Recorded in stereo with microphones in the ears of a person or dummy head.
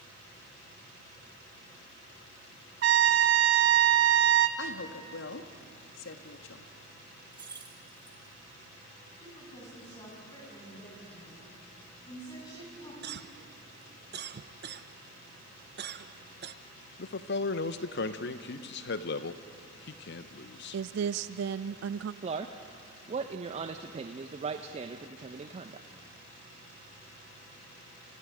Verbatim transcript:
I hope it will, said Rachel. If a feller knows the country and keeps his head level, he can't lose. Is this, then, unconscious? Clark, what, in your honest opinion, is the right standard for determining conduct?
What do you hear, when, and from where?
2.8 s a trumpet: 70° right (ahead or behind), 1.0 m
4.6 s a woman speaking: 80° left, 2 m
7.3 s keys jangling: 20° right (ahead or behind), 1.1 m
9.2 s a woman speaking: 25° left (ahead or behind), 9 m
13.0 s a cough: 50° right (ahead or behind), 0.8 m
17.0 s a man speaking: 60° left (ahead or behind), 0.9 m
20.7 s a woman speaking: 70° right (ahead or behind), 0.6 m
22.2 s a man speaking: 35° right (ahead or behind), 0.8 m